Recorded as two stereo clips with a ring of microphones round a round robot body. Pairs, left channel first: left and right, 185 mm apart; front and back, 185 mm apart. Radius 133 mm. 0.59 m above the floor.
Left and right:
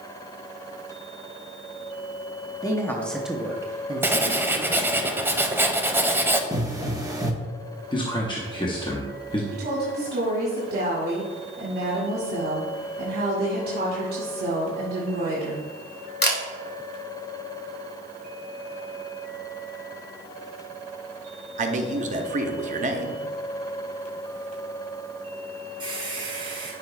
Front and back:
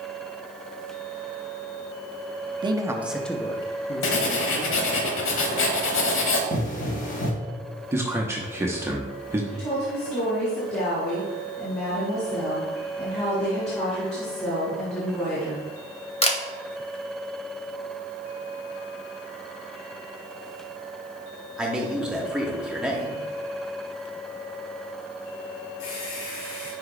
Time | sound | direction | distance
2.6 | a man speaking | 140° left | 0.7 m
4.0 | writing | 10° right | 0.7 m
6.5 | a pop | 25° right | 1.1 m
7.9 | a man speaking | 120° left | 0.8 m
9.5 | a woman speaking | 65° right | 1.5 m
16.2 | a camera shutter | 60° left | 1.3 m
21.6 | a man speaking | 95° right | 0.7 m
25.8 | a squeak | 30° right | 2.5 m